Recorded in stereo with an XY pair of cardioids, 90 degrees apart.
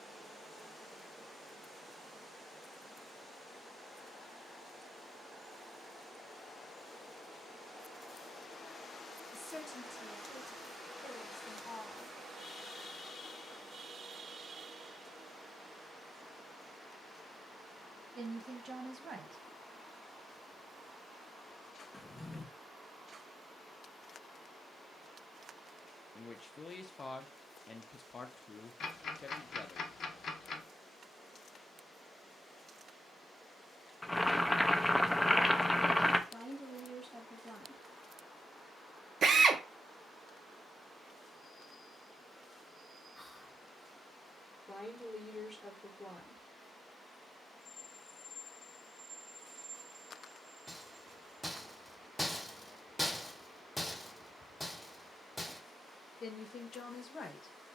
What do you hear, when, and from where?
9.3 s a woman speaking: 20° left, 1.1 m
18.1 s a woman speaking: 50° right, 1.0 m
21.9 s a drawer: 15° left, 0.7 m
26.1 s a man speaking: 35° left, 0.6 m
28.8 s ticking: 60° left, 0.7 m
34.0 s boiling: 10° left, 0.5 m
36.3 s a woman speaking: 20° right, 0.9 m
39.2 s a drill: 60° right, 0.6 m
43.1 s whispering: 15° left, 1.2 m
44.7 s a woman speaking: 15° left, 1.0 m
50.7 s a rattle: 5° left, 1.1 m
56.2 s a woman speaking: 60° left, 0.9 m